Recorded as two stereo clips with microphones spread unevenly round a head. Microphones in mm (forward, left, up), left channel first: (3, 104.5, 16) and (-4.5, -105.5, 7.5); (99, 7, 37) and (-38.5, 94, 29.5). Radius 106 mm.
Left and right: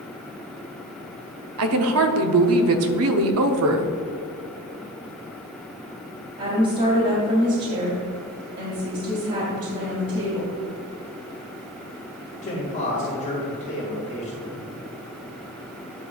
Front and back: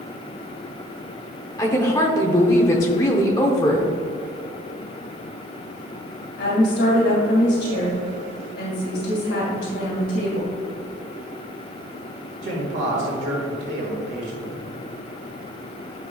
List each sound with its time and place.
1.6 s a woman speaking: 105° right, 0.7 m
6.4 s a woman speaking: 45° right, 2.0 m
12.4 s a man speaking: 145° left, 2.0 m